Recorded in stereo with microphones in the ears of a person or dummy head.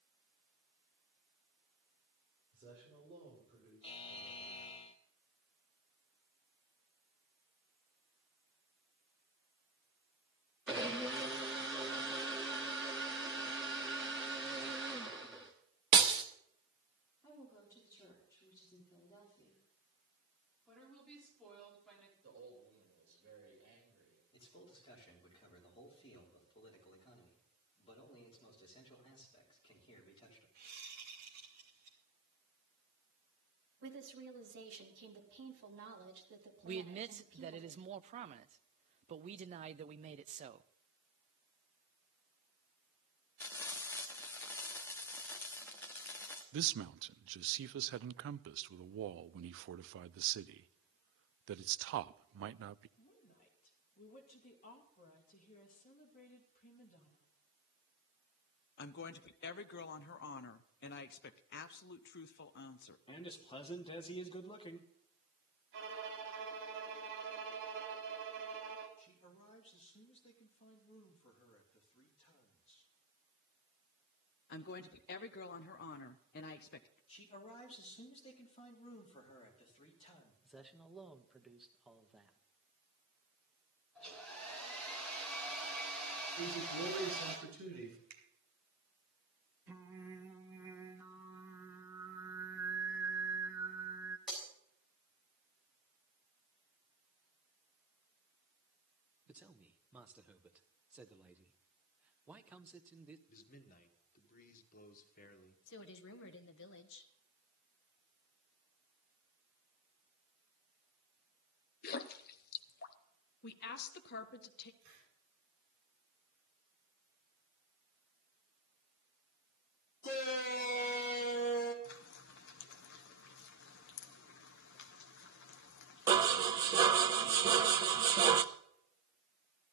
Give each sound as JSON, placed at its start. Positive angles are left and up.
{"t": 2.5, "sound": "a man speaking", "side_deg": -35, "distance_m": 7.0}
{"t": 3.8, "sound": "a buzzer", "side_deg": 25, "distance_m": 0.7}
{"t": 10.7, "sound": "a blender", "side_deg": -5, "distance_m": 1.0}
{"t": 15.9, "sound": "breaking glass", "side_deg": -20, "distance_m": 0.9}
{"t": 17.2, "sound": "a woman speaking", "side_deg": 15, "distance_m": 3.5}
{"t": 20.7, "sound": "a woman speaking", "side_deg": 0, "distance_m": 4.5}
{"t": 22.2, "sound": "a man speaking", "side_deg": -60, "distance_m": 7.0}
{"t": 24.3, "sound": "a man speaking", "side_deg": 25, "distance_m": 3.5}
{"t": 30.6, "sound": "a whoosh", "side_deg": -50, "distance_m": 2.5}
{"t": 33.8, "sound": "a woman speaking", "side_deg": -70, "distance_m": 3.5}
{"t": 36.6, "sound": "a man speaking", "side_deg": -35, "distance_m": 0.5}
{"t": 43.4, "sound": "frying", "side_deg": 10, "distance_m": 1.1}
{"t": 46.5, "sound": "a man speaking", "side_deg": -65, "distance_m": 0.5}
{"t": 53.0, "sound": "a woman speaking", "side_deg": 40, "distance_m": 2.5}
{"t": 58.8, "sound": "a woman speaking", "side_deg": 60, "distance_m": 0.6}
{"t": 63.1, "sound": "a man speaking", "side_deg": 25, "distance_m": 1.3}
{"t": 65.7, "sound": "a violin", "side_deg": -70, "distance_m": 4.0}
{"t": 69.0, "sound": "a man speaking", "side_deg": 35, "distance_m": 3.0}
{"t": 74.5, "sound": "a woman speaking", "side_deg": 55, "distance_m": 0.6}
{"t": 77.1, "sound": "a man speaking", "side_deg": 35, "distance_m": 3.0}
{"t": 80.4, "sound": "a man speaking", "side_deg": 0, "distance_m": 1.2}
{"t": 84.0, "sound": "a hair dryer", "side_deg": 5, "distance_m": 4.0}
{"t": 86.4, "sound": "a man speaking", "side_deg": -75, "distance_m": 9.0}
{"t": 88.1, "sound": "a finger snap", "side_deg": -90, "distance_m": 4.0}
{"t": 89.7, "sound": "singing", "side_deg": -10, "distance_m": 1.1}
{"t": 94.3, "sound": "breaking glass", "side_deg": -5, "distance_m": 4.5}
{"t": 99.3, "sound": "a man speaking", "side_deg": -5, "distance_m": 0.9}
{"t": 103.3, "sound": "a man speaking", "side_deg": 45, "distance_m": 1.6}
{"t": 105.7, "sound": "a woman speaking", "side_deg": 65, "distance_m": 1.1}
{"t": 111.8, "sound": "a splash", "side_deg": 55, "distance_m": 0.8}
{"t": 113.4, "sound": "a woman speaking", "side_deg": 55, "distance_m": 1.2}
{"t": 114.8, "sound": "a hiss", "side_deg": -70, "distance_m": 6.0}
{"t": 120.0, "sound": "a shout", "side_deg": 45, "distance_m": 3.0}
{"t": 121.8, "sound": "frying", "side_deg": 60, "distance_m": 1.1}
{"t": 126.1, "sound": "dishes clattering", "side_deg": -25, "distance_m": 0.7}